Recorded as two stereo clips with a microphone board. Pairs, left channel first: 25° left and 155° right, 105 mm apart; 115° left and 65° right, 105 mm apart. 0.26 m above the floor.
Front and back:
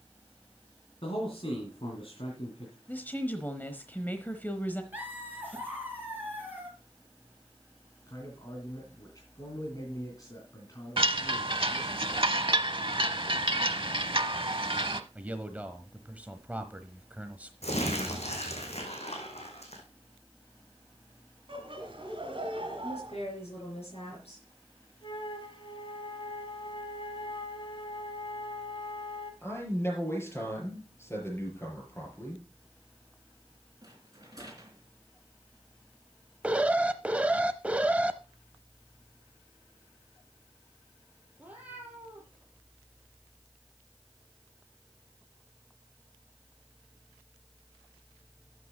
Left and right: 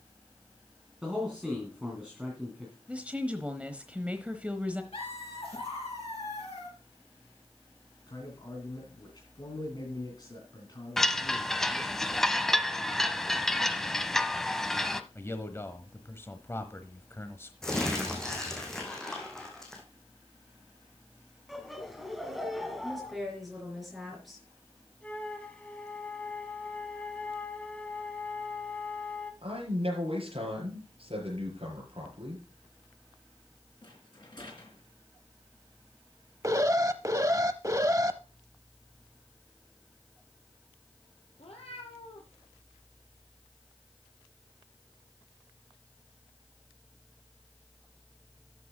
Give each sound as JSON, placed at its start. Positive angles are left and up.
{"t": 1.0, "sound": "a man speaking", "azimuth_deg": 10, "distance_m": 3.0}
{"t": 2.9, "sound": "a woman speaking", "azimuth_deg": -15, "distance_m": 1.0}
{"t": 4.9, "sound": "laughter", "azimuth_deg": 130, "distance_m": 5.5}
{"t": 8.1, "sound": "a man speaking", "azimuth_deg": 70, "distance_m": 3.0}
{"t": 11.0, "sound": "a chime", "azimuth_deg": -165, "distance_m": 0.7}
{"t": 15.2, "sound": "a man speaking", "azimuth_deg": 145, "distance_m": 1.0}
{"t": 17.6, "sound": "crumpling", "azimuth_deg": 25, "distance_m": 2.5}
{"t": 21.5, "sound": "laughter", "azimuth_deg": -155, "distance_m": 2.5}
{"t": 22.8, "sound": "a woman speaking", "azimuth_deg": 20, "distance_m": 4.5}
{"t": 25.0, "sound": "a flute", "azimuth_deg": 35, "distance_m": 1.3}
{"t": 29.4, "sound": "a man speaking", "azimuth_deg": -45, "distance_m": 5.0}
{"t": 33.8, "sound": "a rattle", "azimuth_deg": 150, "distance_m": 3.5}
{"t": 36.4, "sound": "an alarm", "azimuth_deg": -90, "distance_m": 0.7}
{"t": 41.4, "sound": "a cat meowing", "azimuth_deg": 125, "distance_m": 3.0}